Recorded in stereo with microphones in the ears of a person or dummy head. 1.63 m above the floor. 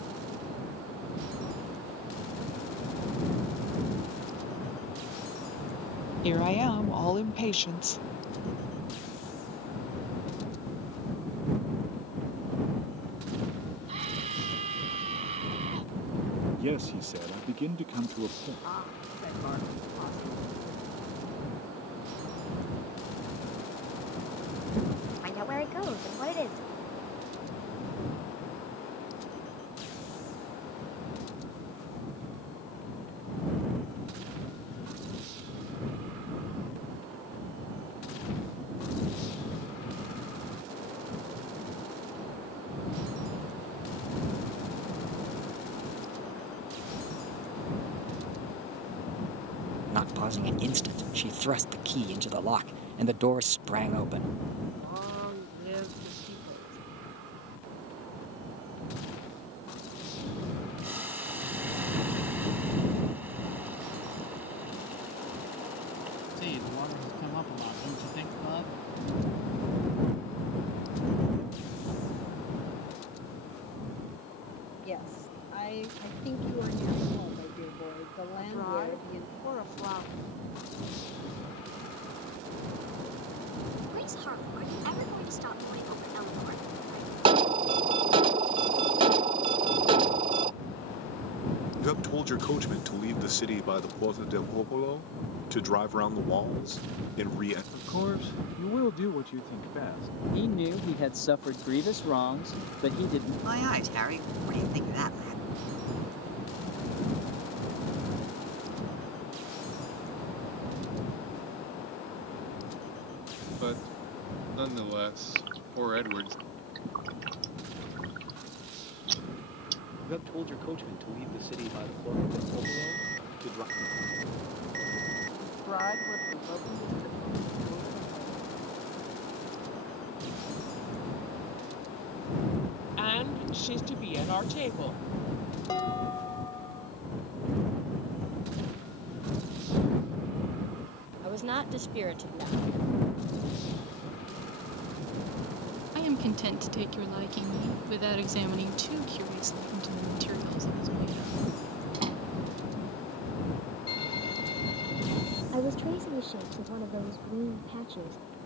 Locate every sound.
6.2 s a woman speaking: 35° left (ahead or behind)
13.9 s a scream: 30° right (ahead or behind)
16.6 s a man speaking: 40° right (ahead or behind)
18.6 s a woman speaking: 50° left (ahead or behind)
25.1 s a woman speaking: 10° left (ahead or behind)
49.9 s a man speaking: 40° right (ahead or behind)
54.7 s a woman speaking: 90° right
60.8 s boiling: 15° right (ahead or behind)
66.4 s a man speaking: 60° left (ahead or behind)
74.8 s a woman speaking: 40° left (ahead or behind)
78.4 s a woman speaking: 65° left (ahead or behind)
83.9 s a woman speaking: 80° right
87.2 s an alarm: 20° right (ahead or behind)
91.8 s a man speaking: 60° left (ahead or behind)
97.7 s a man speaking: 75° left (ahead or behind)
100.3 s a man speaking: 60° left (ahead or behind)
103.4 s a man speaking: 80° right
113.6 s a man speaking: 60° right (ahead or behind)
115.3 s a gasp: 55° right (ahead or behind)
120.0 s a man speaking: 5° right (ahead or behind)
122.7 s an alarm: 45° right (ahead or behind)
125.4 s a woman speaking: 25° left (ahead or behind)
133.0 s a woman speaking: 40° left (ahead or behind)
135.7 s dishes clattering: 25° left (ahead or behind)
141.2 s a woman speaking: 40° right (ahead or behind)
145.9 s a woman speaking: 70° right (ahead or behind)
151.9 s a door slam: 25° right (ahead or behind)
153.9 s a violin: 30° left (ahead or behind)
155.5 s a woman speaking: 35° right (ahead or behind)